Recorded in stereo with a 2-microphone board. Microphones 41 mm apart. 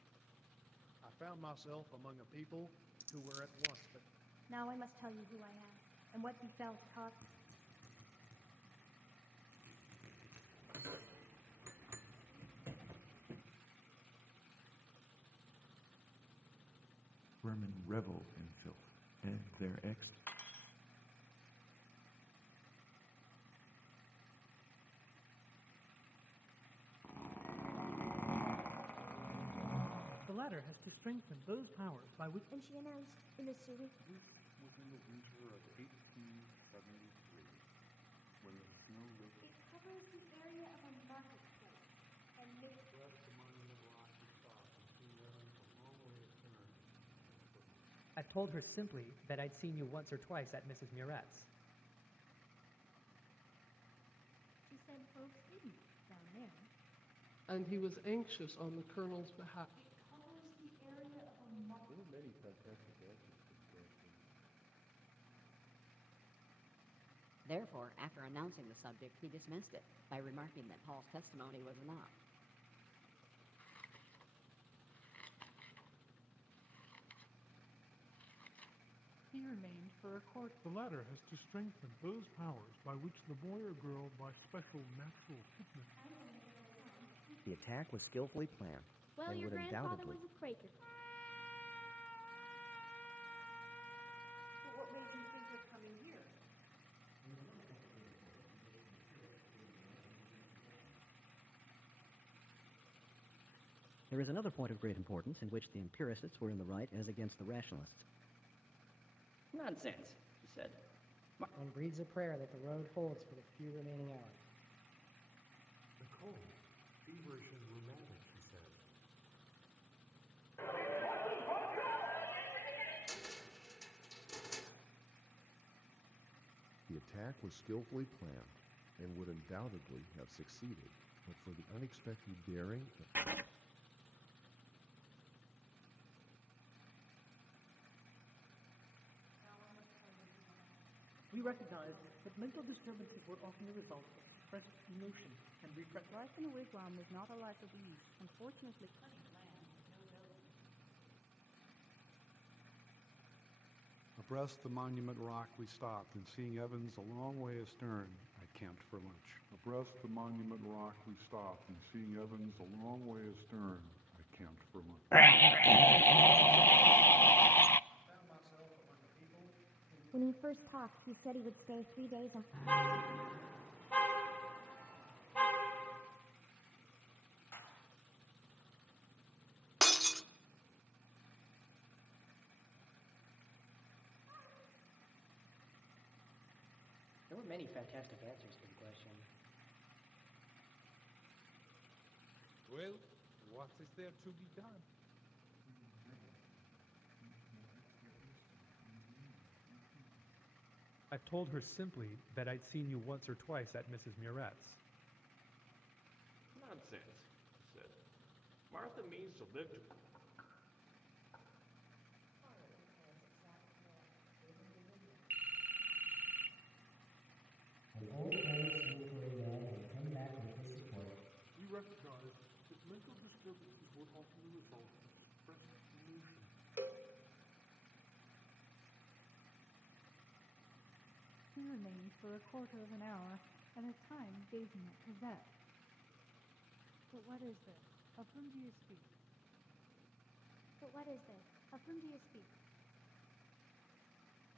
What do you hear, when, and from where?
1.0 s a man speaking: 10° right (ahead or behind), 0.9 m
3.0 s scissors: 60° right (ahead or behind), 1.7 m
4.5 s a woman speaking: 50° right (ahead or behind), 1.9 m
7.2 s tearing paper: 40° right (ahead or behind), 7.5 m
10.5 s a bell: 65° right (ahead or behind), 1.3 m
17.4 s a man speaking: 65° left (ahead or behind), 1.2 m
20.3 s cutlery clinking: 40° left (ahead or behind), 0.5 m
27.0 s a zipper: 50° left (ahead or behind), 4 m
30.3 s a man speaking: 45° right (ahead or behind), 1.2 m
32.5 s a woman speaking: 5° left (ahead or behind), 1.2 m
34.0 s a man speaking: 50° left (ahead or behind), 2.5 m
39.4 s a woman speaking: 60° left (ahead or behind), 4 m
42.8 s a man speaking: 55° right (ahead or behind), 5 m
48.2 s a man speaking: 60° left (ahead or behind), 1.0 m
54.7 s a woman speaking: 60° left (ahead or behind), 1.9 m
57.5 s a woman speaking: 35° left (ahead or behind), 1.4 m
59.8 s a woman speaking: 20° right (ahead or behind), 8 m
61.9 s a man speaking: 80° right, 1.7 m
67.5 s a woman speaking: 40° right (ahead or behind), 1.0 m
73.6 s scissors: 40° left (ahead or behind), 1.4 m
79.3 s a woman speaking: 35° left (ahead or behind), 1.4 m
80.6 s a man speaking: 45° left (ahead or behind), 0.9 m
86.0 s a woman speaking: 35° right (ahead or behind), 10 m
87.5 s a man speaking: 70° left (ahead or behind), 0.6 m
89.2 s a woman speaking: 40° left (ahead or behind), 0.9 m
90.8 s a trumpet: 35° left (ahead or behind), 1.2 m
94.6 s a woman speaking: 85° right, 4.5 m
97.2 s a man speaking: 35° left (ahead or behind), 8 m
104.1 s a man speaking: 45° left (ahead or behind), 0.5 m
109.5 s a man speaking: 20° left (ahead or behind), 2.5 m
111.6 s a man speaking: 10° left (ahead or behind), 1.4 m
116.0 s a man speaking: 80° right, 4.5 m
120.6 s a shout: 90° left, 5 m
123.1 s a cupboard door: 10° right (ahead or behind), 3 m
126.9 s a man speaking: 5° left (ahead or behind), 0.5 m
133.2 s writing: 45° right (ahead or behind), 0.5 m
139.4 s a woman speaking: 75° right (ahead or behind), 9 m
141.3 s a man speaking: 45° right (ahead or behind), 2.5 m
146.1 s a woman speaking: 65° right (ahead or behind), 1.0 m
149.0 s a woman speaking: 35° right (ahead or behind), 8.5 m
154.2 s a man speaking: 5° left (ahead or behind), 0.7 m
159.5 s a man speaking: 60° right (ahead or behind), 1.4 m
165.1 s a scream: 65° left (ahead or behind), 0.7 m
167.9 s a man speaking: 5° left (ahead or behind), 8 m
170.1 s a woman speaking: 45° right (ahead or behind), 0.8 m
172.5 s a car horn: 30° left (ahead or behind), 6 m
177.5 s a clap: 70° left (ahead or behind), 6.5 m
179.8 s breaking glass: 10° right (ahead or behind), 0.9 m
184.3 s a squeak: 75° right (ahead or behind), 9 m
187.3 s a man speaking: 25° left (ahead or behind), 3 m
192.7 s a man speaking: 10° right (ahead or behind), 1.5 m
195.7 s a man speaking: 60° right (ahead or behind), 9 m
201.1 s a man speaking: 55° left (ahead or behind), 0.7 m
206.6 s a man speaking: 25° right (ahead or behind), 3 m
209.9 s knocking: 70° left (ahead or behind), 5 m
212.4 s a woman speaking: 50° right (ahead or behind), 6.5 m
215.3 s a phone ringing: 45° right (ahead or behind), 1.2 m
217.9 s a man speaking: 85° left, 9.5 m
221.6 s a man speaking: 65° right (ahead or behind), 3.5 m
226.8 s a cowbell: 85° right, 1.6 m
231.6 s a woman speaking: 90° left, 1.0 m
237.1 s a woman speaking: 70° right (ahead or behind), 1.0 m
240.8 s a woman speaking: 60° left (ahead or behind), 1.4 m